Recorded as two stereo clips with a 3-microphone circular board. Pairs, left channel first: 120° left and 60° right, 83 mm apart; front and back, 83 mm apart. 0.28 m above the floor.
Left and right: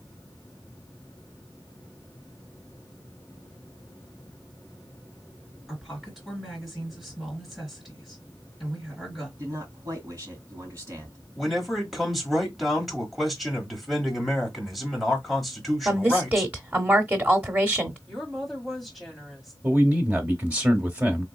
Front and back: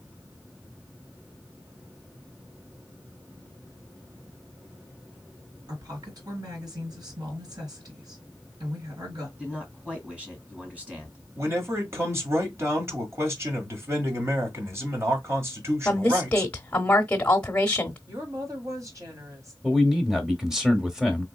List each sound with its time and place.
5.7 s a woman speaking: 150° right, 3 m
9.4 s a man speaking: 110° right, 2.5 m
11.4 s a man speaking: 150° right, 1.6 m
15.8 s a woman speaking: 40° right, 0.9 m
18.1 s a woman speaking: 155° right, 1.7 m
19.6 s a man speaking: 105° right, 1.0 m